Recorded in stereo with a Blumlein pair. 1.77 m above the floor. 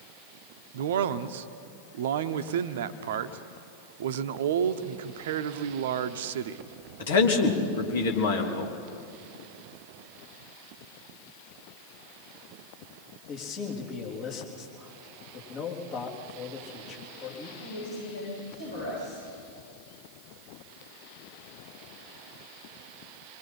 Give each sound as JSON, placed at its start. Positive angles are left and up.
{"t": 0.7, "sound": "a man speaking", "azimuth_deg": -55, "distance_m": 1.0}
{"t": 7.0, "sound": "a man speaking", "azimuth_deg": 60, "distance_m": 3.5}
{"t": 13.3, "sound": "a man speaking", "azimuth_deg": 40, "distance_m": 4.0}
{"t": 17.6, "sound": "a woman speaking", "azimuth_deg": 65, "distance_m": 10.0}